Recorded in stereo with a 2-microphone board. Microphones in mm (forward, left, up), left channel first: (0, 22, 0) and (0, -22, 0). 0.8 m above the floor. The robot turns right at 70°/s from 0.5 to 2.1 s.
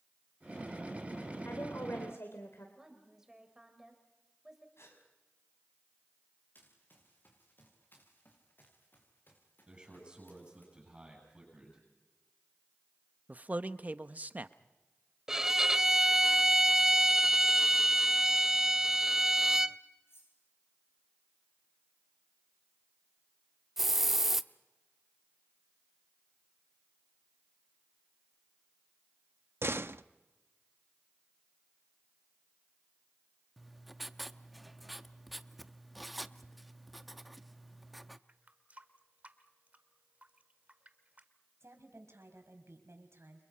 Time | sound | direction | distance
1.4 | a woman speaking | 55° left | 3.5 m
2.8 | a woman speaking | 10° right (ahead or behind) | 4 m
4.8 | a gasp | 80° left | 6 m
6.5 | running footsteps | 50° left (ahead or behind) | 9.5 m
9.7 | a man speaking | 20° right (ahead or behind) | 8 m
13.3 | a man speaking | 35° right (ahead or behind) | 0.9 m
15.3 | a violin | 10° right (ahead or behind) | 0.6 m
20.1 | cutlery clinking | 70° left (ahead or behind) | 8 m
23.8 | a hiss | 10° right (ahead or behind) | 0.7 m
29.6 | a door slam | 65° right (ahead or behind) | 0.6 m
33.6 | writing | centre (ahead or behind) | 0.7 m
38.3 | a running tap | 35° right (ahead or behind) | 1.5 m
41.6 | a woman speaking | 80° right | 5 m